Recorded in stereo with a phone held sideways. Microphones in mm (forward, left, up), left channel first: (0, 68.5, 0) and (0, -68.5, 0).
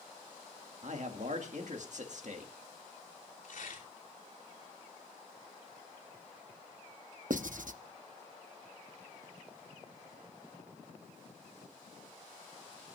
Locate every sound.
0.8 s a man speaking: 60° right (ahead or behind), 1.8 m
3.4 s tearing paper: 80° left, 2.5 m
7.3 s writing: 70° right (ahead or behind), 0.6 m